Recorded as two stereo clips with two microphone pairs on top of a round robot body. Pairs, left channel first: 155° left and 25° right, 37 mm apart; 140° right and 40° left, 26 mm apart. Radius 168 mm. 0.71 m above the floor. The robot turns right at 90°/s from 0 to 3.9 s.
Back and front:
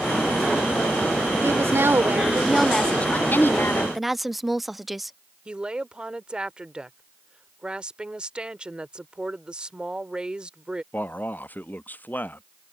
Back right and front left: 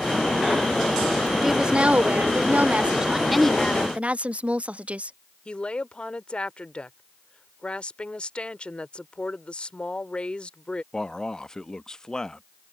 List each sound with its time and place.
1.4 s a woman speaking: 45° right; by 3.9 s 175° left
4.0 s a woman speaking: 70° left
5.5 s a woman speaking: 95° right
10.9 s a man speaking: 155° left